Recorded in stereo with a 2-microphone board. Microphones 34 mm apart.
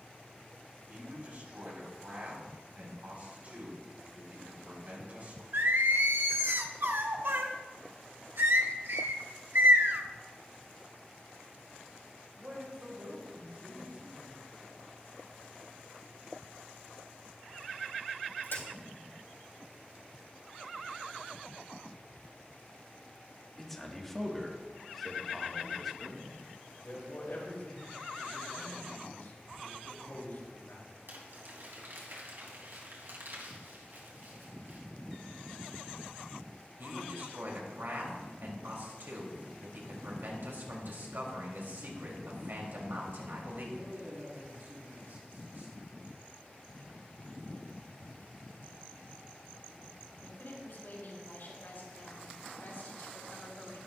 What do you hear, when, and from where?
0.9 s a man speaking: 45° right (ahead or behind), 5 m
5.5 s singing: 80° right, 0.8 m
12.3 s a woman speaking: 35° right (ahead or behind), 3.5 m
18.4 s a crack: 85° left, 3.5 m
23.6 s a man speaking: 5° left (ahead or behind), 1.5 m
26.8 s a man speaking: 65° left (ahead or behind), 3 m
31.1 s crumpling: 80° right, 3 m
36.8 s a man speaking: 75° right (ahead or behind), 3.5 m
43.8 s a man speaking: 80° right, 3.5 m
50.2 s a woman speaking: 70° left (ahead or behind), 3.5 m